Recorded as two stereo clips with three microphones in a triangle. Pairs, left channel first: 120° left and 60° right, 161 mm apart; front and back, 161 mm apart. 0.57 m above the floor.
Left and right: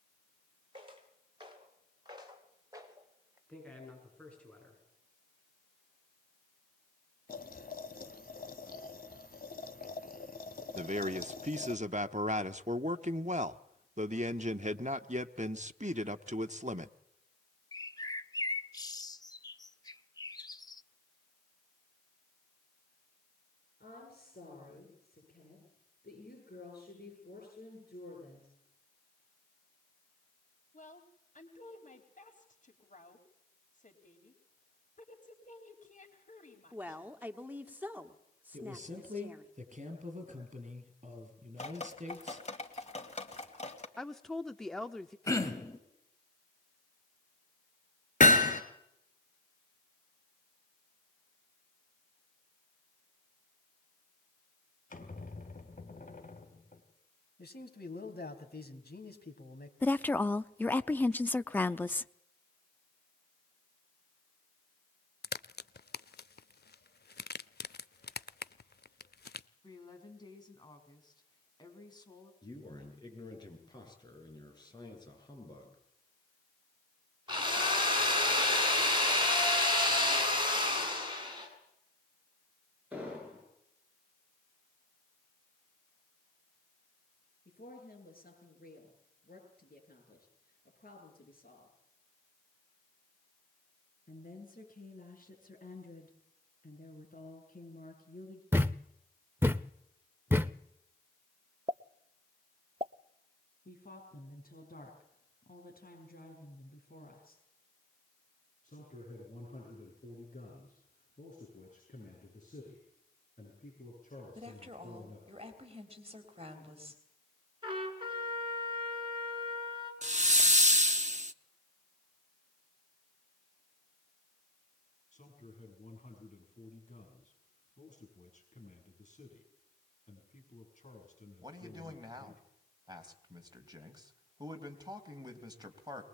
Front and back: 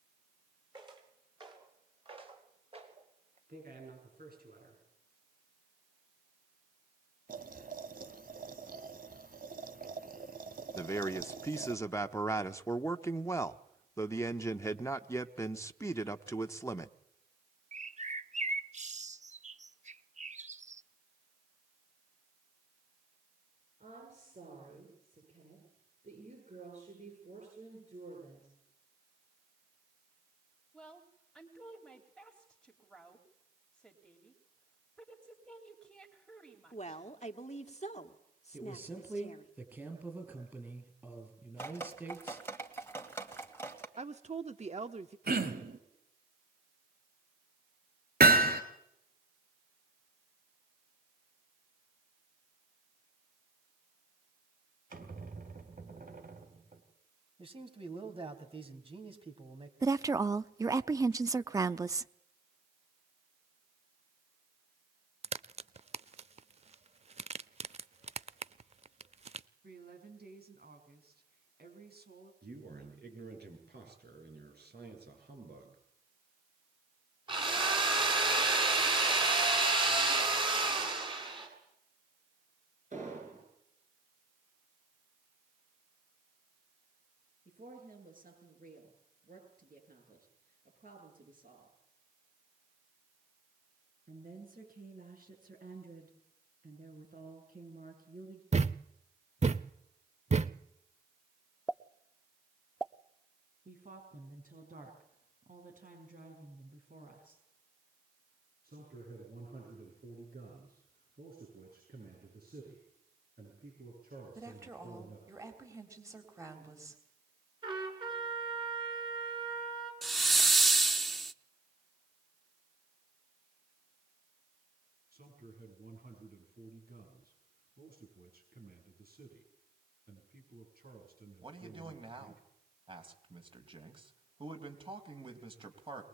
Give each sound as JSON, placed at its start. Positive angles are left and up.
{"t": 0.7, "sound": "footsteps", "azimuth_deg": -120, "distance_m": 7.0}
{"t": 3.5, "sound": "a man speaking", "azimuth_deg": -160, "distance_m": 8.0}
{"t": 7.3, "sound": "boiling", "azimuth_deg": 150, "distance_m": 1.2}
{"t": 10.8, "sound": "a man speaking", "azimuth_deg": -65, "distance_m": 0.9}
{"t": 17.7, "sound": "a bird", "azimuth_deg": 180, "distance_m": 0.7}
{"t": 23.8, "sound": "a woman speaking", "azimuth_deg": 140, "distance_m": 10.0}
{"t": 30.7, "sound": "a woman speaking", "azimuth_deg": 90, "distance_m": 3.0}
{"t": 36.7, "sound": "a woman speaking", "azimuth_deg": 15, "distance_m": 1.6}
{"t": 38.5, "sound": "a man speaking", "azimuth_deg": -105, "distance_m": 5.0}
{"t": 41.6, "sound": "dripping", "azimuth_deg": 75, "distance_m": 2.5}
{"t": 44.0, "sound": "a woman speaking", "azimuth_deg": -155, "distance_m": 0.9}
{"t": 45.3, "sound": "throat clearing", "azimuth_deg": -170, "distance_m": 3.0}
{"t": 48.2, "sound": "hammering", "azimuth_deg": 160, "distance_m": 3.0}
{"t": 54.9, "sound": "a squeak", "azimuth_deg": 150, "distance_m": 3.0}
{"t": 57.4, "sound": "a man speaking", "azimuth_deg": 125, "distance_m": 3.5}
{"t": 59.8, "sound": "a woman speaking", "azimuth_deg": 175, "distance_m": 0.6}
{"t": 65.2, "sound": "a crack", "azimuth_deg": 130, "distance_m": 0.5}
{"t": 69.6, "sound": "a woman speaking", "azimuth_deg": -175, "distance_m": 5.0}
{"t": 72.4, "sound": "a man speaking", "azimuth_deg": -175, "distance_m": 8.0}
{"t": 77.3, "sound": "a drill", "azimuth_deg": -120, "distance_m": 7.0}
{"t": 82.9, "sound": "an explosion", "azimuth_deg": -140, "distance_m": 9.5}
{"t": 87.5, "sound": "a woman speaking", "azimuth_deg": 150, "distance_m": 9.5}
{"t": 94.1, "sound": "a woman speaking", "azimuth_deg": 150, "distance_m": 8.0}
{"t": 98.5, "sound": "a thud", "azimuth_deg": -140, "distance_m": 0.7}
{"t": 101.7, "sound": "a pop", "azimuth_deg": -95, "distance_m": 0.5}
{"t": 103.7, "sound": "a woman speaking", "azimuth_deg": 145, "distance_m": 5.0}
{"t": 108.6, "sound": "a man speaking", "azimuth_deg": 160, "distance_m": 9.0}
{"t": 114.3, "sound": "a woman speaking", "azimuth_deg": -110, "distance_m": 3.5}
{"t": 117.6, "sound": "a trumpet", "azimuth_deg": -120, "distance_m": 5.5}
{"t": 120.0, "sound": "a hiss", "azimuth_deg": -90, "distance_m": 0.7}
{"t": 125.1, "sound": "a man speaking", "azimuth_deg": 160, "distance_m": 6.5}
{"t": 131.4, "sound": "a man speaking", "azimuth_deg": -125, "distance_m": 3.5}